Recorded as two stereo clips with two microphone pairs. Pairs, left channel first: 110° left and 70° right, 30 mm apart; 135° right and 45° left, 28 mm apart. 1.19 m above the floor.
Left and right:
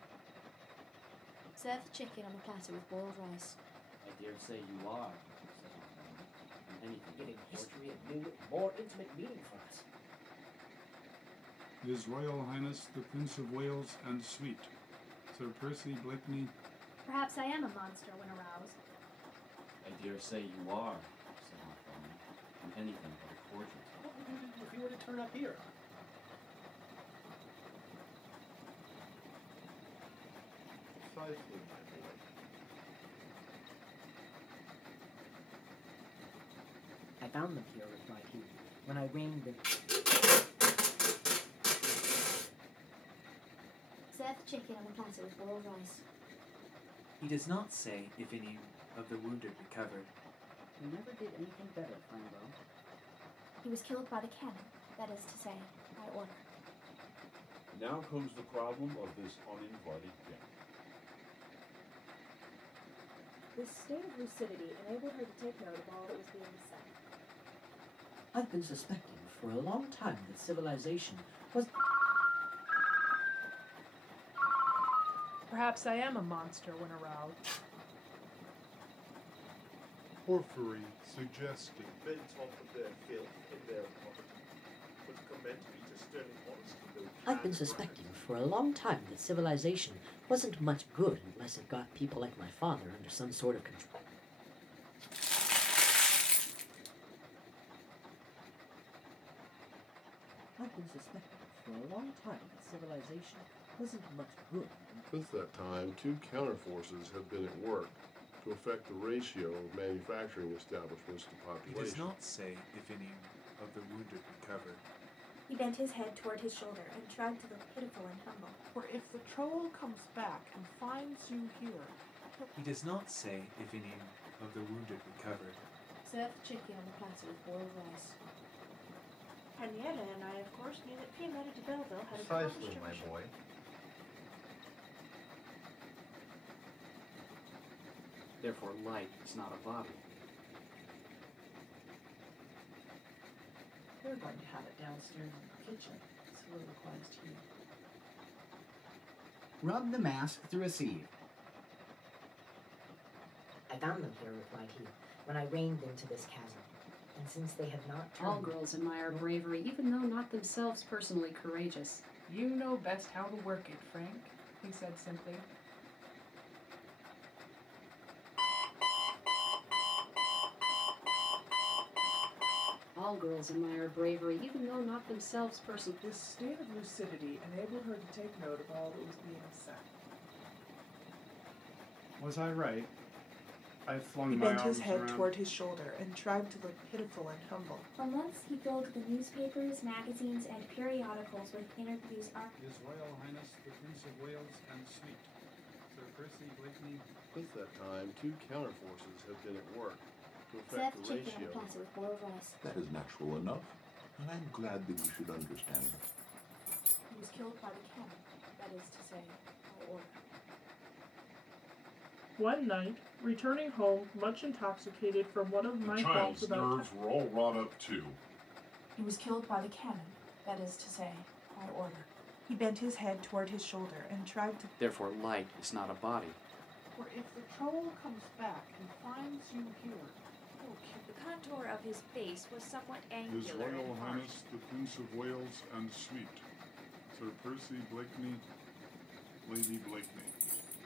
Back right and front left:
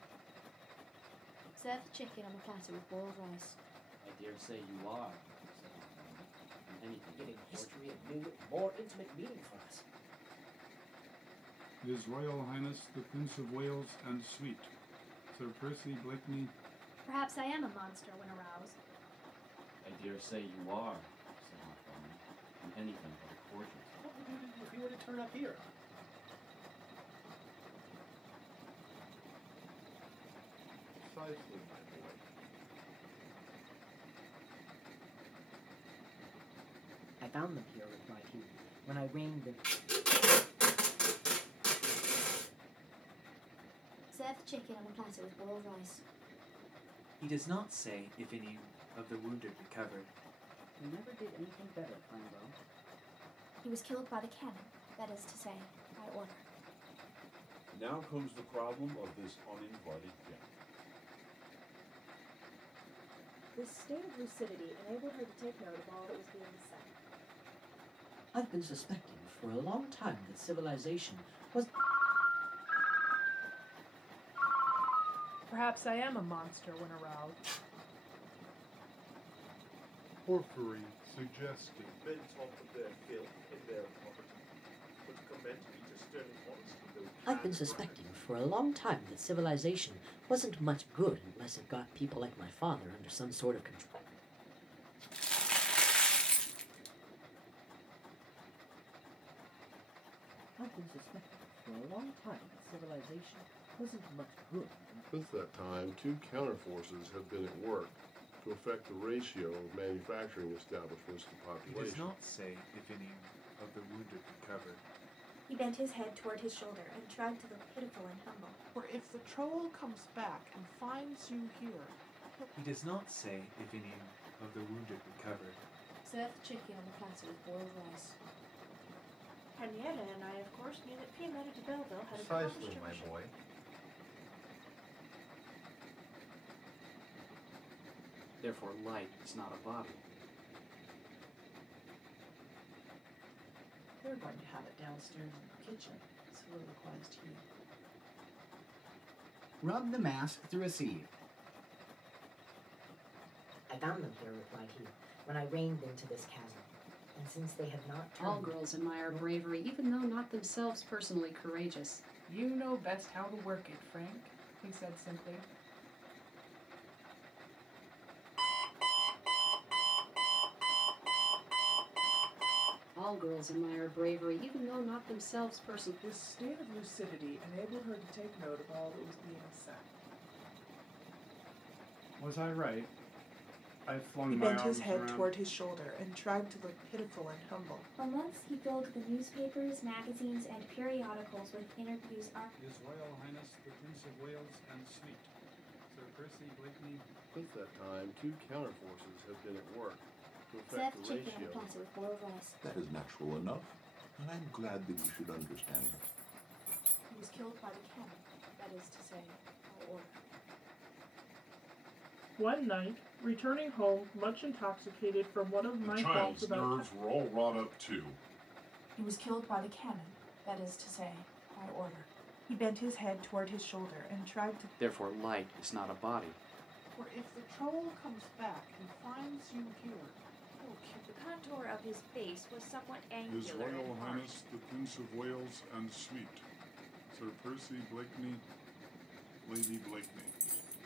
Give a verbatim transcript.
Serve the chicken on a platter with boiled rice. I dare say you are. Anything. Getting history and new, more intimate meaning for us. His Royal Highness the Prince of Wales and Suite, Sir Percy Blakeney. Perhaps I am a monster when aroused. I dare say you are, said Montgomery, and anything but a cordial. What would you do if you were to turn up here? Precisely, my boy. I found them here, replied he, when I reined them. Serve the chicken on a platter with boiled rice. He does not say if any of the wounded recovered. He never did anything better, Flambeau. He was killed by the cannon, that is to say, by order. Now comes the problem of this uninvited guest. This state of lucidity enabled her to take note of all that was being said. I've been suspecting for a long time that civilization was... Perhaps I am a monster when aroused. Porphyry suggested. Men talk of their filth and their poverty, but commend me to sterling honesty. I've been suspecting for a long time that civilization wasn't much good unless it got people like my father under some sort of control. I've been suspecting for a long time that civilization wasn't much good. Since that time, two counterforces have been at work to affect the ratio of manufacturing establishments to population. He does not say if any of the wounded recovered. He bent his head toward his shoulder and tried to look pitiful and humble. For if the troll comes back and finds you here... He does not say if any of the wounded recovered. Serve the chicken on the platter with boiled rice. Henrietta and I, of course, knew that Fiametta de Belleville had accomplished her mission. Precisely, my boy. Therefore, light is not a body. We're going to have it downstairs in the kitchen, soliloquized he. Rub the mask through a sieve. I found them here, replied he, when I reined into this chasm. And since they have not turned... All girls admire bravery, even though not themselves personally courageous. You know best how to work it, Frank, he said simply. All girls admire bravery, even though not themselves personally... This state of lucidity enabled her to take note of all that was being said. Was I right? I flung my arms around. He bent his head toward his shoulder and tried to look pitiful and humble. For months he filled the newspapers, magazines, and periodicals with interviews. His Royal Highness the Prince of Wales and Suite, Sir Percy Blakeney. Since that time, two counterforces have been at work to affect the ratio. Chicken on a platter with boiled rice. That is natural enough, and I'm glad that you should understand it. He was killed by the cannon, that is to say, by order. One night, returning home much intoxicated from one of the my thoughts about... The child's nerves were all wrought up too. He was killed by the cannon, that is to say, by order. He bent his head toward his shoulder and tried to... Therefore, light is not a body. For if the troll comes back and finds you here... Oh, the contour of his face was somewhat angular. His Royal Highness the Prince of Wales and Suite, Sir Percy Blakeney, Lady Blakeney.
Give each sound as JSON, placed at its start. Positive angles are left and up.
{"t": 1.6, "sound": "a woman speaking", "azimuth_deg": -175, "distance_m": 0.5}
{"t": 4.0, "sound": "a man speaking", "azimuth_deg": 105, "distance_m": 1.0}
{"t": 7.2, "sound": "a man speaking", "azimuth_deg": 140, "distance_m": 2.0}
{"t": 11.8, "sound": "a man speaking", "azimuth_deg": -145, "distance_m": 1.1}
{"t": 17.1, "sound": "a woman speaking", "azimuth_deg": 135, "distance_m": 0.9}
{"t": 19.8, "sound": "a man speaking", "azimuth_deg": 180, "distance_m": 1.9}
{"t": 24.0, "sound": "a man speaking", "azimuth_deg": 70, "distance_m": 1.1}
{"t": 31.0, "sound": "a man speaking", "azimuth_deg": 85, "distance_m": 0.9}
{"t": 37.2, "sound": "a man speaking", "azimuth_deg": 80, "distance_m": 0.5}
{"t": 39.6, "sound": "tape being pulled", "azimuth_deg": 170, "distance_m": 1.4}
{"t": 44.1, "sound": "a woman speaking", "azimuth_deg": 130, "distance_m": 1.7}
{"t": 47.2, "sound": "a man speaking", "azimuth_deg": 100, "distance_m": 1.0}
{"t": 50.8, "sound": "a man speaking", "azimuth_deg": -165, "distance_m": 1.0}
{"t": 53.6, "sound": "a woman speaking", "azimuth_deg": 150, "distance_m": 0.8}
{"t": 57.7, "sound": "a man speaking", "azimuth_deg": 155, "distance_m": 2.0}
{"t": 63.6, "sound": "a woman speaking", "azimuth_deg": 135, "distance_m": 1.5}
{"t": 68.3, "sound": "a man speaking", "azimuth_deg": 110, "distance_m": 1.5}
{"t": 71.7, "sound": "a ringtone", "azimuth_deg": 175, "distance_m": 0.7}
{"t": 75.5, "sound": "a woman speaking", "azimuth_deg": -130, "distance_m": 0.6}
{"t": 77.4, "sound": "tearing paper", "azimuth_deg": 105, "distance_m": 1.2}
{"t": 80.3, "sound": "a man speaking", "azimuth_deg": -150, "distance_m": 0.7}
{"t": 82.0, "sound": "a man speaking", "azimuth_deg": 180, "distance_m": 1.8}
{"t": 87.3, "sound": "a man speaking", "azimuth_deg": -15, "distance_m": 0.5}
{"t": 93.9, "sound": "crumpling", "azimuth_deg": 175, "distance_m": 0.6}
{"t": 96.2, "sound": "a dropped coin", "azimuth_deg": -65, "distance_m": 0.8}
{"t": 100.6, "sound": "a man speaking", "azimuth_deg": -150, "distance_m": 1.3}
{"t": 105.1, "sound": "a man speaking", "azimuth_deg": -5, "distance_m": 0.6}
{"t": 111.7, "sound": "a man speaking", "azimuth_deg": -150, "distance_m": 0.7}
{"t": 115.5, "sound": "a woman speaking", "azimuth_deg": 100, "distance_m": 1.2}
{"t": 118.8, "sound": "a woman speaking", "azimuth_deg": 110, "distance_m": 0.7}
{"t": 122.6, "sound": "a man speaking", "azimuth_deg": -175, "distance_m": 0.8}
{"t": 126.0, "sound": "a woman speaking", "azimuth_deg": 130, "distance_m": 1.3}
{"t": 129.6, "sound": "a woman speaking", "azimuth_deg": 160, "distance_m": 1.9}
{"t": 132.1, "sound": "a man speaking", "azimuth_deg": 145, "distance_m": 2.5}
{"t": 138.4, "sound": "a man speaking", "azimuth_deg": 130, "distance_m": 1.6}
{"t": 144.0, "sound": "a woman speaking", "azimuth_deg": 110, "distance_m": 1.7}
{"t": 149.6, "sound": "a man speaking", "azimuth_deg": 0, "distance_m": 0.7}
{"t": 153.7, "sound": "a man speaking", "azimuth_deg": 170, "distance_m": 2.0}
{"t": 158.2, "sound": "a woman speaking", "azimuth_deg": 110, "distance_m": 0.9}
{"t": 162.3, "sound": "a woman speaking", "azimuth_deg": 65, "distance_m": 1.0}
{"t": 168.4, "sound": "an alarm clock", "azimuth_deg": 135, "distance_m": 1.8}
{"t": 172.9, "sound": "a woman speaking", "azimuth_deg": 150, "distance_m": 2.0}
{"t": 176.0, "sound": "a woman speaking", "azimuth_deg": 145, "distance_m": 1.6}
{"t": 182.2, "sound": "a man speaking", "azimuth_deg": -155, "distance_m": 1.2}
{"t": 184.3, "sound": "a woman speaking", "azimuth_deg": 165, "distance_m": 0.9}
{"t": 188.0, "sound": "a woman speaking", "azimuth_deg": 100, "distance_m": 1.0}
{"t": 192.6, "sound": "a man speaking", "azimuth_deg": 170, "distance_m": 1.1}
{"t": 197.3, "sound": "a man speaking", "azimuth_deg": 45, "distance_m": 0.6}
{"t": 200.7, "sound": "a woman speaking", "azimuth_deg": 85, "distance_m": 1.4}
{"t": 202.6, "sound": "a man speaking", "azimuth_deg": 165, "distance_m": 0.8}
{"t": 205.0, "sound": "keys jangling", "azimuth_deg": -150, "distance_m": 1.5}
{"t": 207.1, "sound": "a woman speaking", "azimuth_deg": 100, "distance_m": 0.9}
{"t": 212.4, "sound": "a woman speaking", "azimuth_deg": -145, "distance_m": 1.4}
{"t": 215.8, "sound": "a man speaking", "azimuth_deg": 145, "distance_m": 2.5}
{"t": 219.0, "sound": "a woman speaking", "azimuth_deg": 165, "distance_m": 2.0}
{"t": 222.5, "sound": "a woman speaking", "azimuth_deg": -120, "distance_m": 0.7}
{"t": 224.8, "sound": "a man speaking", "azimuth_deg": 5, "distance_m": 0.5}
{"t": 227.0, "sound": "a woman speaking", "azimuth_deg": 135, "distance_m": 2.0}
{"t": 231.1, "sound": "a woman speaking", "azimuth_deg": -165, "distance_m": 0.8}
{"t": 233.3, "sound": "a man speaking", "azimuth_deg": 140, "distance_m": 0.8}
{"t": 239.6, "sound": "keys jangling", "azimuth_deg": 115, "distance_m": 0.6}